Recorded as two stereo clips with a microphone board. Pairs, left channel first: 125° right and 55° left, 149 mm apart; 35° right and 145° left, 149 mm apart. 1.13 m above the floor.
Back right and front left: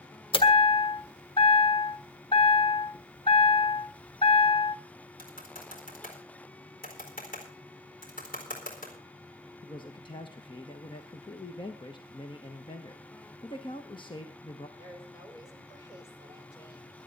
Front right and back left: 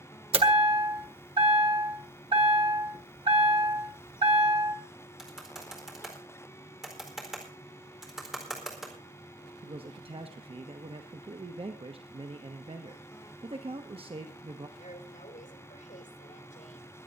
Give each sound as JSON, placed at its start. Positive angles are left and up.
{"t": 0.3, "sound": "a chime", "azimuth_deg": -170, "distance_m": 1.4}
{"t": 5.2, "sound": "typing on a keyboard", "azimuth_deg": -130, "distance_m": 4.0}
{"t": 9.6, "sound": "a man speaking", "azimuth_deg": -175, "distance_m": 1.2}
{"t": 14.8, "sound": "a woman speaking", "azimuth_deg": -55, "distance_m": 4.0}